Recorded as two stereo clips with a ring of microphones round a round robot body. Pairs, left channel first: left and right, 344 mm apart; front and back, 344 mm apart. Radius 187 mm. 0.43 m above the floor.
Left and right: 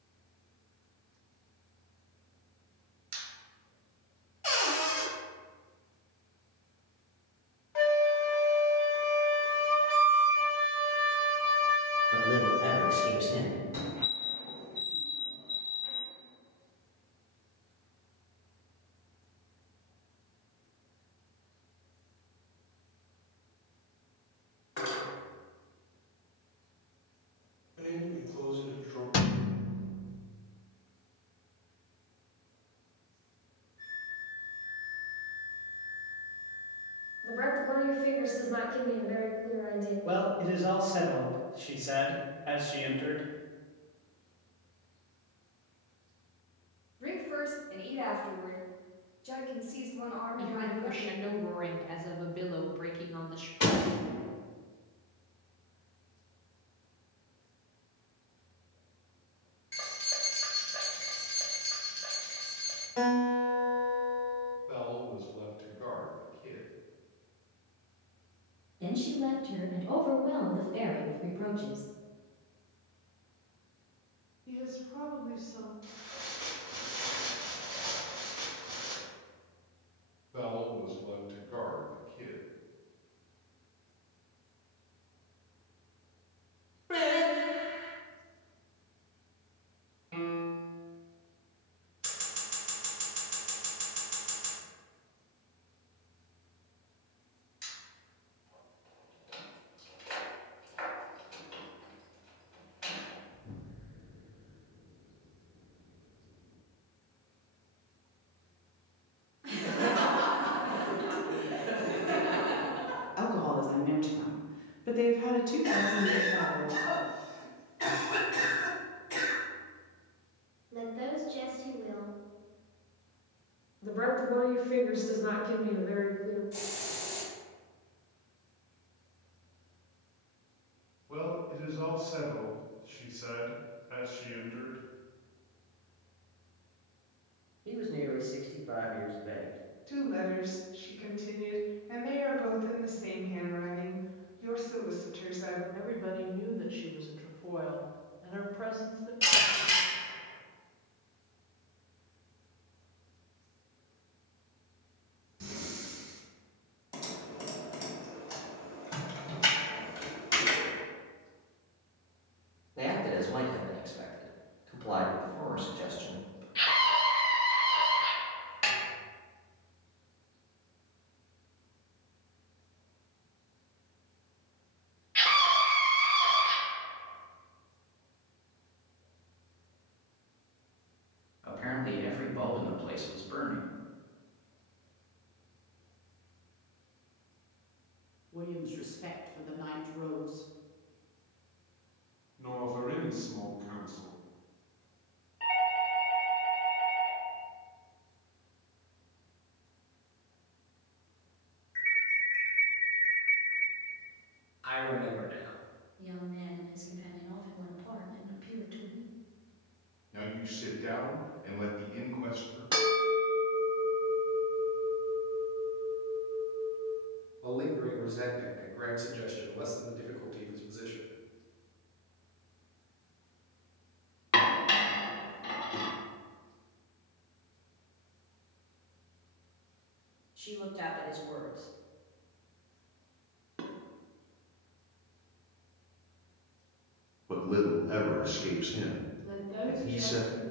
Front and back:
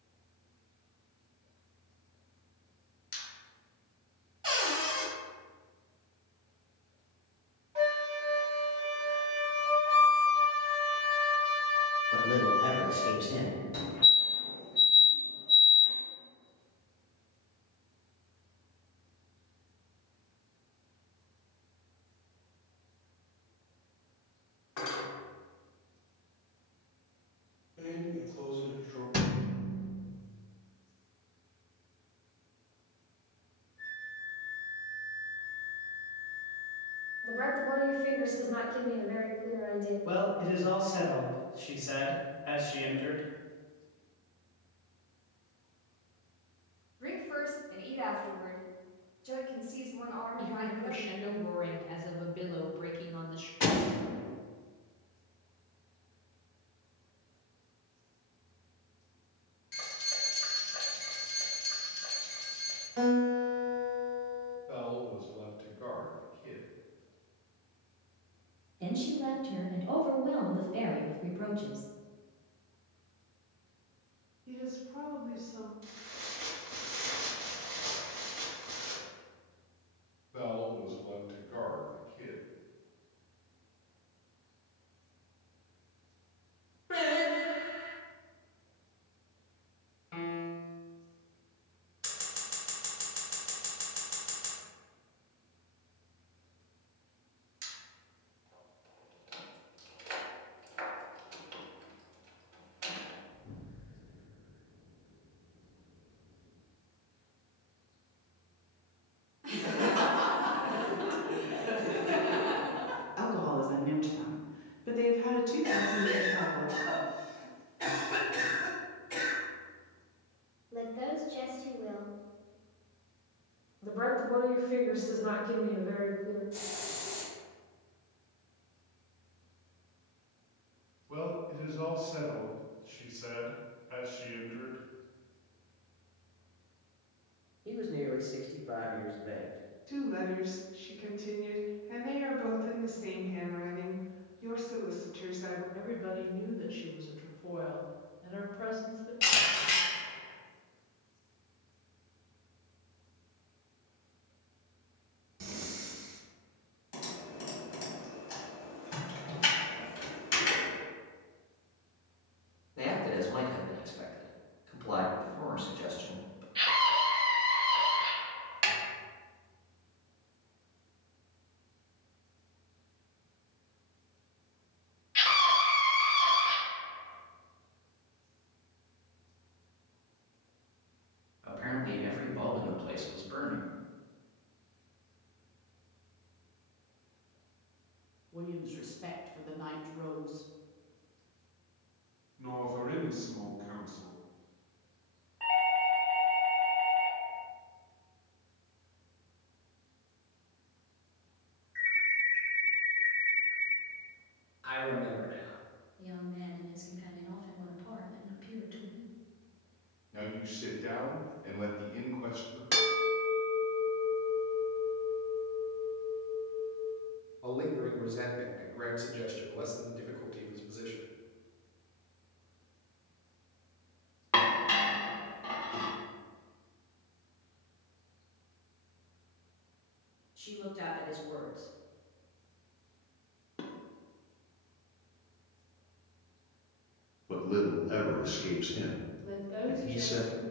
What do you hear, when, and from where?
3.1 s a squeak: 60° right, 0.9 m
4.4 s a cupboard door: 125° left, 1.3 m
7.8 s a flute: 105° left, 1.0 m
12.1 s a man speaking: 70° left, 0.9 m
13.7 s a fire alarm: 20° right, 1.8 m
24.8 s cutlery clinking: 45° left, 1.6 m
27.8 s a drawer: 60° left, 1.7 m
29.1 s a thud: 110° left, 0.8 m
33.8 s a flute: 15° left, 1.7 m
37.2 s a woman speaking: 125° left, 1.1 m
40.0 s a man speaking: 20° left, 1.3 m
47.0 s a woman speaking: 50° left, 1.0 m
50.4 s a woman speaking: 5° left, 0.7 m
53.6 s a door slam: 45° left, 1.9 m
59.7 s keys jangling: 10° left, 1.3 m
63.0 s a guitar: 125° left, 0.8 m
64.7 s a man speaking: 70° left, 1.5 m
68.8 s a woman speaking: 150° right, 1.0 m
74.5 s a woman speaking: 150° left, 0.8 m
75.8 s tearing paper: 170° right, 1.0 m
80.3 s a man speaking: 25° right, 1.2 m
86.9 s singing: straight ahead, 1.2 m
90.1 s a piano: 15° right, 0.9 m
92.0 s scissors: 105° right, 1.7 m
97.6 s a squeak: straight behind, 0.9 m
103.3 s an explosion: 30° left, 1.1 m
109.4 s laughter: 125° right, 1.0 m
113.2 s a woman speaking: 45° left, 0.9 m
115.6 s a cough: 110° left, 1.4 m
120.7 s a woman speaking: 105° right, 1.0 m
123.8 s a woman speaking: 75° left, 0.8 m
126.5 s a hiss: 30° left, 2.0 m
131.1 s a man speaking: 170° left, 1.7 m
137.7 s a man speaking: 115° right, 1.0 m
139.9 s a woman speaking: 50° left, 1.8 m
145.7 s a woman speaking: 10° right, 0.8 m
149.2 s a camera shutter: 15° left, 1.4 m
155.4 s breathing: 145° right, 0.7 m
156.9 s typing on a keyboard: 15° left, 1.6 m
162.8 s a man speaking: 20° left, 1.4 m
166.6 s a scream: 140° left, 0.7 m
168.6 s a snare drum: 160° left, 0.7 m
175.2 s a scream: 10° left, 1.1 m
181.4 s a man speaking: 140° left, 1.1 m
188.3 s a woman speaking: 85° left, 0.8 m
192.4 s a man speaking: 165° left, 1.3 m
195.4 s a doorbell: 80° left, 1.2 m
201.8 s an alarm: 100° left, 1.4 m
204.6 s a man speaking: 85° left, 1.9 m
206.0 s a woman speaking: 35° right, 1.3 m
210.1 s a man speaking: 70° left, 1.4 m
212.7 s a bell: 155° right, 0.9 m
217.4 s a man speaking: 85° right, 1.3 m
224.3 s dishes clattering: 75° left, 0.7 m
230.4 s a woman speaking: 25° left, 1.6 m
233.6 s dishes clattering: 65° right, 0.5 m
237.3 s a man speaking: 15° right, 0.8 m
239.2 s a woman speaking: 170° right, 1.6 m